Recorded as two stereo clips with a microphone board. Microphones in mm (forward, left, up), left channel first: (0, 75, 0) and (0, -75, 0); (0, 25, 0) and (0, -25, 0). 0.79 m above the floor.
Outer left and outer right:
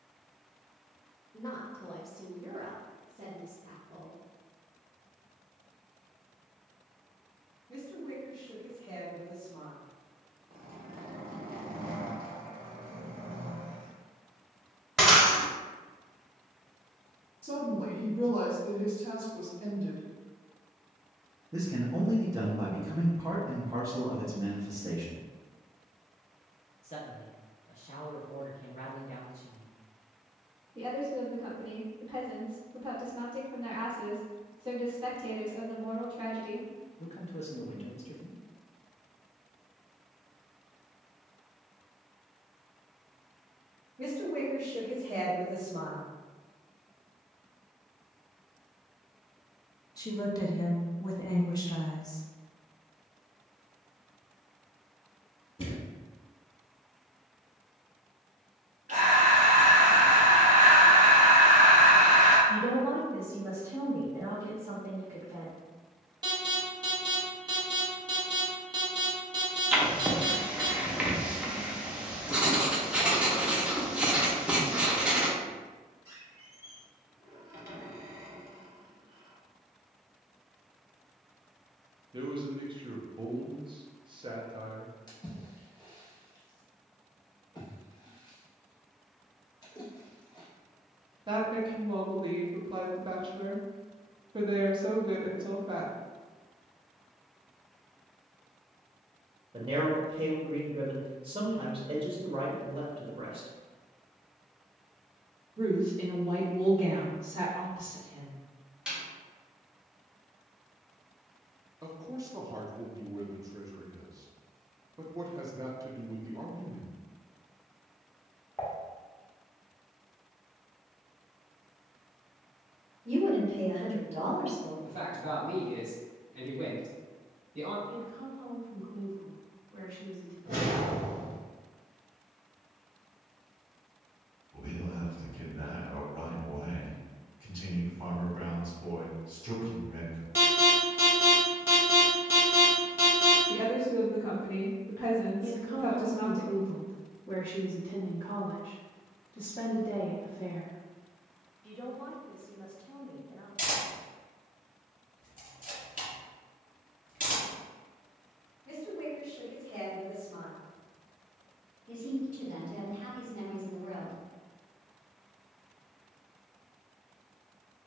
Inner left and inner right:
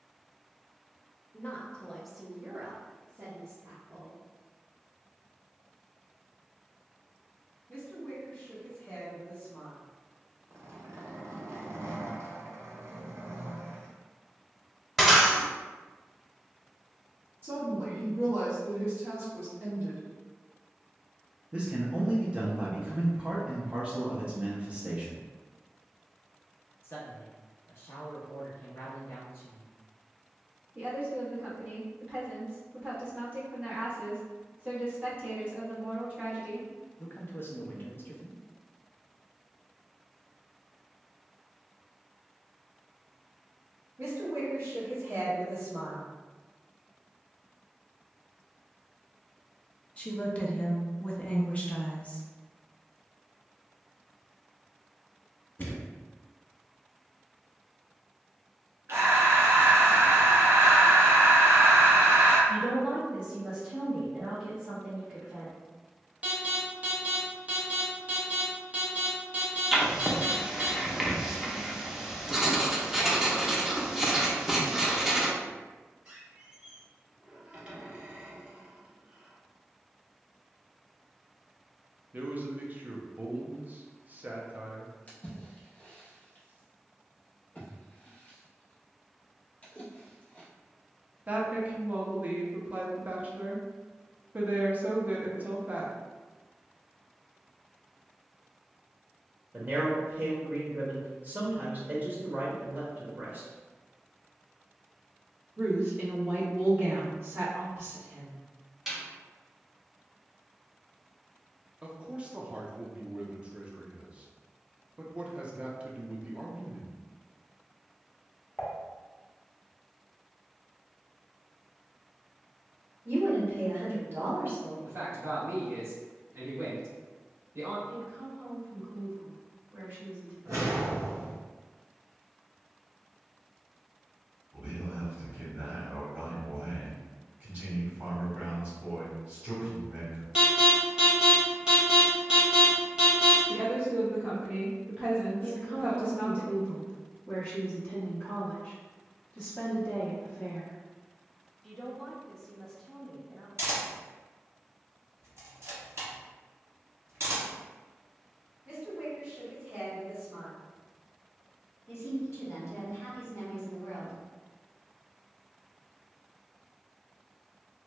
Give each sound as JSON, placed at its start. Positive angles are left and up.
{"t": 1.3, "sound": "a woman speaking", "side_deg": 30, "distance_m": 0.8}
{"t": 7.7, "sound": "a woman speaking", "side_deg": 25, "distance_m": 1.1}
{"t": 10.5, "sound": "a zipper", "side_deg": -80, "distance_m": 1.1}
{"t": 15.0, "sound": "breaking glass", "side_deg": 0, "distance_m": 0.8}
{"t": 17.4, "sound": "a woman speaking", "side_deg": -45, "distance_m": 1.4}
{"t": 21.5, "sound": "a man speaking", "side_deg": -20, "distance_m": 0.5}
{"t": 26.8, "sound": "a man speaking", "side_deg": 50, "distance_m": 0.8}
{"t": 30.8, "sound": "a woman speaking", "side_deg": -30, "distance_m": 1.1}
{"t": 37.0, "sound": "a man speaking", "side_deg": 45, "distance_m": 0.7}
{"t": 44.0, "sound": "a woman speaking", "side_deg": -55, "distance_m": 1.2}
{"t": 50.0, "sound": "a woman speaking", "side_deg": 25, "distance_m": 0.5}
{"t": 55.6, "sound": "a thud", "side_deg": 40, "distance_m": 0.8}
{"t": 58.9, "sound": "breathing", "side_deg": -55, "distance_m": 0.8}
{"t": 62.5, "sound": "a woman speaking", "side_deg": -20, "distance_m": 0.8}
{"t": 66.2, "sound": "an alarm", "side_deg": -30, "distance_m": 0.9}
{"t": 69.7, "sound": "writing", "side_deg": -5, "distance_m": 0.5}
{"t": 76.0, "sound": "a squeak", "side_deg": -25, "distance_m": 1.7}
{"t": 82.1, "sound": "a man speaking", "side_deg": -35, "distance_m": 0.5}
{"t": 85.1, "sound": "a splash", "side_deg": 25, "distance_m": 0.9}
{"t": 91.3, "sound": "a woman speaking", "side_deg": -35, "distance_m": 0.6}
{"t": 99.5, "sound": "a man speaking", "side_deg": -35, "distance_m": 0.7}
{"t": 105.6, "sound": "a woman speaking", "side_deg": -40, "distance_m": 1.2}
{"t": 108.9, "sound": "a snare drum", "side_deg": -5, "distance_m": 1.1}
{"t": 111.8, "sound": "a man speaking", "side_deg": -25, "distance_m": 0.5}
{"t": 118.6, "sound": "dishes clattering", "side_deg": 20, "distance_m": 0.7}
{"t": 123.0, "sound": "a woman speaking", "side_deg": -50, "distance_m": 1.0}
{"t": 124.8, "sound": "a man speaking", "side_deg": -55, "distance_m": 1.6}
{"t": 127.9, "sound": "a woman speaking", "side_deg": -25, "distance_m": 1.8}
{"t": 130.4, "sound": "a whoosh", "side_deg": -80, "distance_m": 1.5}
{"t": 134.5, "sound": "a man speaking", "side_deg": -30, "distance_m": 1.8}
{"t": 140.3, "sound": "an alarm", "side_deg": -15, "distance_m": 1.4}
{"t": 143.5, "sound": "a woman speaking", "side_deg": -20, "distance_m": 0.9}
{"t": 145.4, "sound": "a woman speaking", "side_deg": 35, "distance_m": 0.7}
{"t": 151.6, "sound": "a woman speaking", "side_deg": 10, "distance_m": 0.7}
{"t": 153.6, "sound": "a camera shutter", "side_deg": -70, "distance_m": 1.5}
{"t": 158.7, "sound": "a woman speaking", "side_deg": -30, "distance_m": 1.9}
{"t": 161.9, "sound": "a woman speaking", "side_deg": 60, "distance_m": 1.3}